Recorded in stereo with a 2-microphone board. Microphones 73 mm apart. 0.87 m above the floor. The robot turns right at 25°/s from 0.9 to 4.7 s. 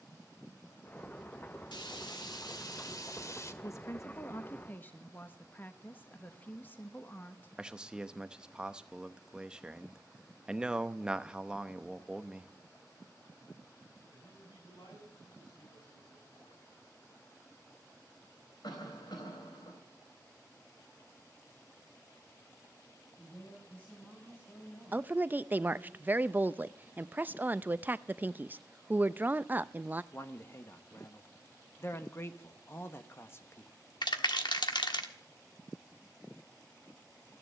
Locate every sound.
1.7 s frying: 90° left, 1.4 m; by 3.5 s 135° left, 1.4 m
3.6 s a woman speaking: 45° left (ahead or behind), 1.1 m; by 7.5 s 25° left (ahead or behind), 1.1 m
7.6 s a man speaking: 10° right (ahead or behind), 0.9 m
14.1 s a man speaking: 75° left (ahead or behind), 7.5 m
18.6 s a cough: 75° left (ahead or behind), 4 m
23.2 s a woman speaking: 30° left (ahead or behind), 6.5 m
24.9 s a woman speaking: 25° right (ahead or behind), 0.5 m
30.1 s a man speaking: 35° left (ahead or behind), 1.2 m
34.0 s a rattle: 85° left, 1.2 m